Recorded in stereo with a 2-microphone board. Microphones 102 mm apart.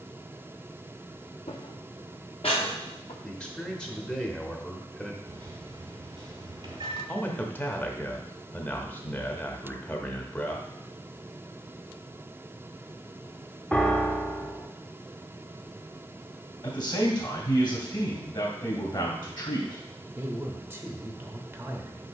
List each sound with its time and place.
1.5 s footsteps: 70° left (ahead or behind), 1.2 m; by 3.1 s 75° left (ahead or behind), 2 m
3.2 s a man speaking: 10° left (ahead or behind), 0.9 m
5.2 s a microwave: 50° right (ahead or behind), 1.5 m
7.1 s a man speaking: 20° left (ahead or behind), 0.8 m
13.7 s a piano: 10° left (ahead or behind), 0.6 m
16.6 s a man speaking: 45° left (ahead or behind), 2 m
20.1 s a man speaking: 20° right (ahead or behind), 0.9 m